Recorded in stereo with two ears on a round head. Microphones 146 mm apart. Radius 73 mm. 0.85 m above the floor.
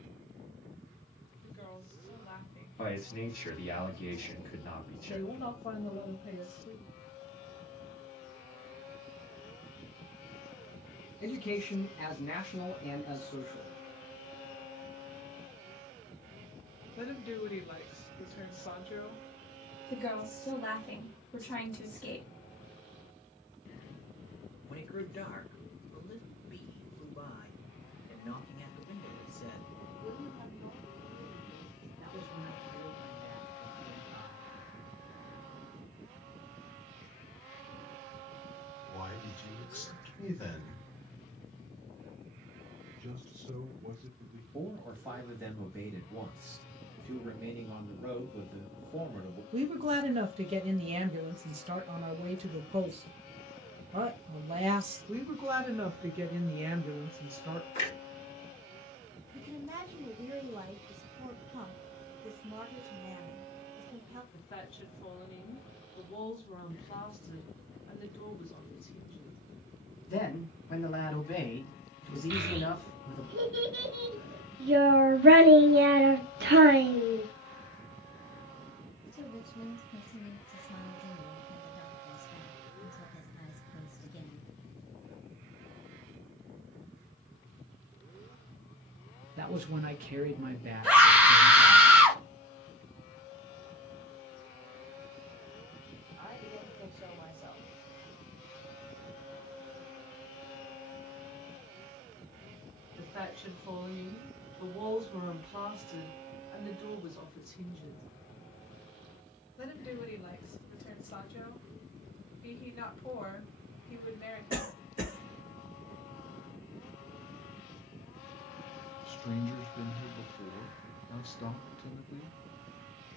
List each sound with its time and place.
1.4 s a woman speaking: 25° left (ahead or behind), 1.6 m
2.8 s a man speaking: 40° left (ahead or behind), 1.3 m
5.0 s a woman speaking: 40° left (ahead or behind), 1.1 m
11.2 s a man speaking: 40° left (ahead or behind), 1.4 m
17.0 s a woman speaking: 40° left (ahead or behind), 0.9 m
19.9 s a woman speaking: 10° left (ahead or behind), 1.1 m
24.7 s a man speaking: 40° left (ahead or behind), 0.8 m
29.8 s a woman speaking: 5° right (ahead or behind), 1.8 m
32.0 s a man speaking: 45° right (ahead or behind), 1.1 m
38.9 s a man speaking: 15° left (ahead or behind), 1.6 m
43.0 s a man speaking: 45° right (ahead or behind), 1.0 m
44.5 s a man speaking: 15° right (ahead or behind), 0.8 m
49.5 s a woman speaking: 40° right (ahead or behind), 0.6 m
55.1 s a woman speaking: 15° right (ahead or behind), 0.8 m
57.8 s a clunk: 40° left (ahead or behind), 1.5 m
59.3 s a woman speaking: 20° right (ahead or behind), 0.7 m
64.3 s a woman speaking: 35° left (ahead or behind), 1.1 m
70.1 s a man speaking: 45° left (ahead or behind), 1.0 m
72.3 s a child speaking: 70° right (ahead or behind), 0.7 m
79.1 s a woman speaking: 30° left (ahead or behind), 1.3 m
89.4 s a man speaking: 55° right (ahead or behind), 0.5 m
90.8 s a scream: 10° right (ahead or behind), 0.7 m
96.2 s a woman speaking: 10° right (ahead or behind), 1.7 m
103.0 s a woman speaking: 10° right (ahead or behind), 1.8 m
109.6 s a woman speaking: 30° left (ahead or behind), 1.4 m
114.5 s a cough: 35° right (ahead or behind), 1.2 m
119.0 s a man speaking: 40° left (ahead or behind), 0.6 m